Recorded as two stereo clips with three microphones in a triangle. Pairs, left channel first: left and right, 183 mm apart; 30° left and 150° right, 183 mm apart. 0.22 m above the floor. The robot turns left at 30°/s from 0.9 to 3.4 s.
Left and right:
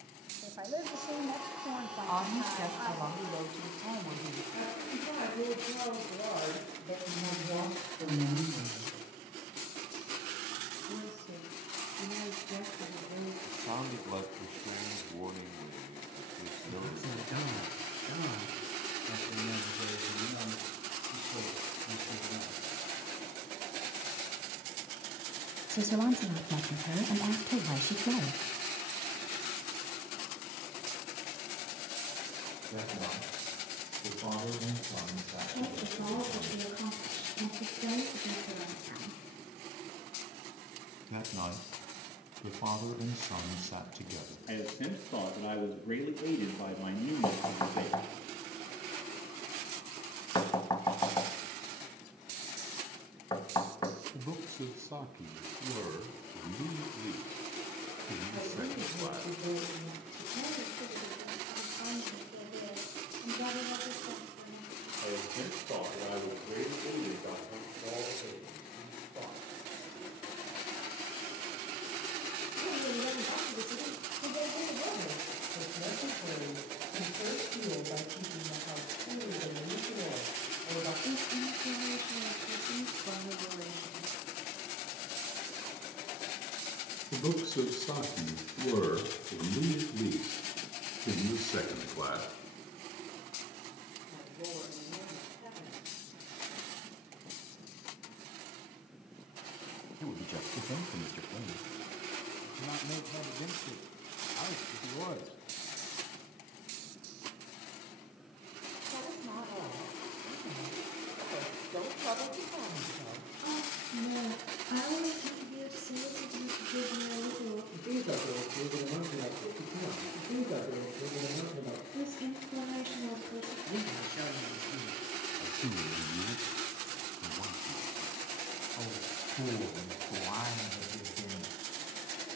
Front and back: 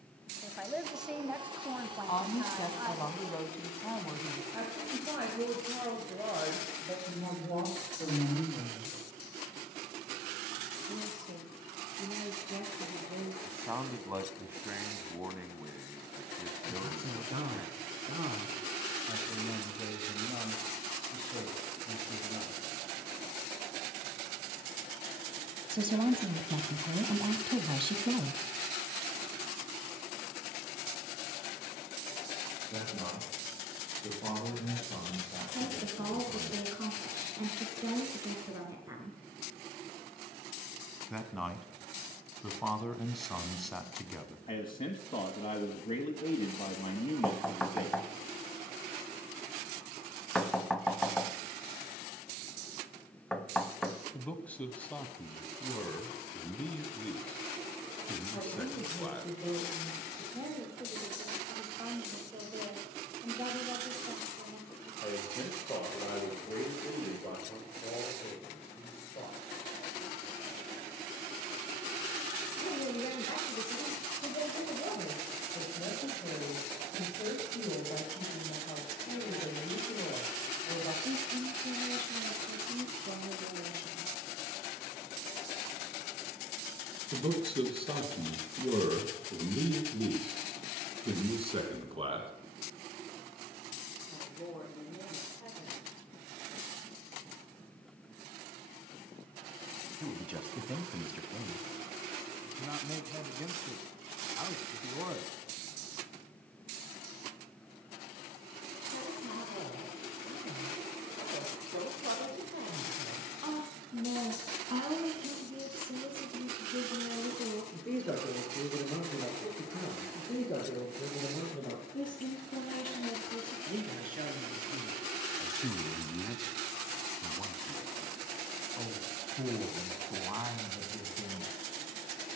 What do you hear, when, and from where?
0.4 s a woman speaking: 65° right, 1.0 m; by 3.1 s 130° right, 1.0 m
2.1 s a woman speaking: 5° right, 1.3 m; by 4.4 s 45° right, 1.3 m
4.5 s a woman speaking: 135° left, 4 m
7.1 s a woman speaking: 35° right, 7.5 m
10.9 s a woman speaking: 105° right, 4 m
13.4 s a man speaking: 80° right, 1.2 m
16.7 s a man speaking: 95° right, 2 m
19.1 s a man speaking: 80° right, 5.5 m
25.7 s a woman speaking: 150° right, 1.1 m
32.7 s a man speaking: 40° right, 7.5 m
35.5 s a woman speaking: 80° right, 4 m
41.1 s a man speaking: 60° right, 1.5 m
44.5 s a man speaking: 70° left, 1.3 m
47.2 s knocking: 110° left, 0.8 m
54.1 s a man speaking: 40° right, 1.4 m
58.3 s a woman speaking: 40° right, 10 m
60.3 s a woman speaking: 75° right, 5.5 m
65.0 s a man speaking: 45° right, 7 m
67.5 s a man speaking: 25° right, 9.5 m
72.6 s a woman speaking: 35° right, 3.5 m
75.5 s a woman speaking: 25° right, 10 m
81.0 s a woman speaking: 165° right, 3 m
87.1 s a man speaking: 155° left, 3 m
94.1 s a woman speaking: 40° right, 9.5 m
100.0 s a man speaking: 140° left, 1.0 m
102.4 s a man speaking: 140° left, 1.3 m
108.9 s a woman speaking: 160° right, 6 m
113.4 s a woman speaking: 90° right, 3 m
117.7 s a man speaking: 55° right, 4.5 m
120.2 s a man speaking: 45° right, 5 m
121.9 s a woman speaking: 15° right, 6 m
123.7 s a man speaking: 115° right, 2.5 m
125.4 s a man speaking: 60° right, 1.3 m
128.8 s a man speaking: 150° left, 1.8 m